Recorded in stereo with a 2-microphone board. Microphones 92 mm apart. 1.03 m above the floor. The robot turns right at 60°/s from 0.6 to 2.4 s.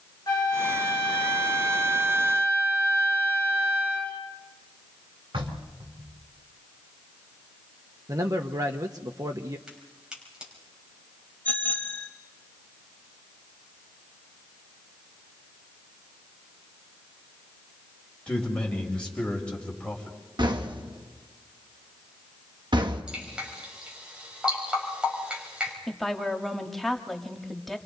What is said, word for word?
The number of graduates before the year Do the many the spirit of the prophet. If I were a Roman Catholic and could de-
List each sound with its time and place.
0.3 s a flute: 55° left, 3.5 m; by 4.2 s 160° left, 3.5 m
5.3 s knocking: 75° right (ahead or behind), 3 m
8.1 s a man speaking: 40° right (ahead or behind), 0.9 m
9.7 s a crack: 10° right (ahead or behind), 5.5 m
11.4 s a bicycle bell: 20° left (ahead or behind), 3.5 m
18.3 s a man speaking: 15° left (ahead or behind), 5 m
20.4 s knocking: 55° right (ahead or behind), 1.1 m
23.1 s dripping: 10° right (ahead or behind), 5.5 m
25.9 s a woman speaking: centre (ahead or behind), 1.6 m